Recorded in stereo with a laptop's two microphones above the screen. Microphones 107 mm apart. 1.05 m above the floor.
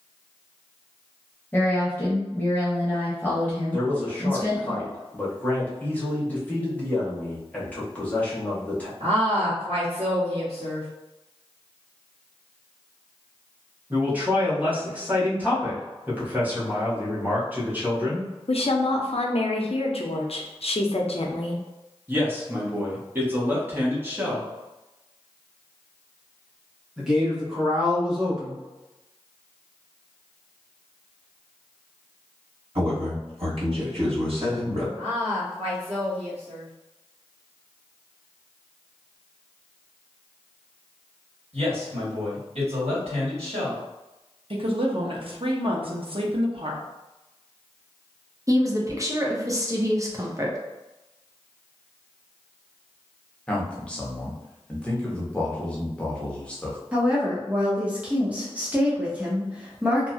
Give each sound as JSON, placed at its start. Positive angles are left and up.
{"t": 1.5, "sound": "a woman speaking", "side_deg": 15, "distance_m": 0.8}
{"t": 3.7, "sound": "a man speaking", "side_deg": 15, "distance_m": 0.9}
{"t": 9.0, "sound": "a woman speaking", "side_deg": -85, "distance_m": 1.4}
{"t": 13.9, "sound": "a man speaking", "side_deg": -15, "distance_m": 1.0}
{"t": 18.5, "sound": "a woman speaking", "side_deg": 65, "distance_m": 0.5}
{"t": 22.1, "sound": "a man speaking", "side_deg": -20, "distance_m": 0.9}
{"t": 27.0, "sound": "a man speaking", "side_deg": -5, "distance_m": 1.1}
{"t": 32.8, "sound": "a man speaking", "side_deg": -60, "distance_m": 1.8}
{"t": 35.0, "sound": "a woman speaking", "side_deg": -65, "distance_m": 1.6}
{"t": 41.5, "sound": "a man speaking", "side_deg": -75, "distance_m": 1.9}
{"t": 44.5, "sound": "a woman speaking", "side_deg": -55, "distance_m": 0.7}
{"t": 48.5, "sound": "a woman speaking", "side_deg": -30, "distance_m": 0.5}
{"t": 53.5, "sound": "a man speaking", "side_deg": 10, "distance_m": 0.7}
{"t": 56.9, "sound": "a woman speaking", "side_deg": -15, "distance_m": 0.6}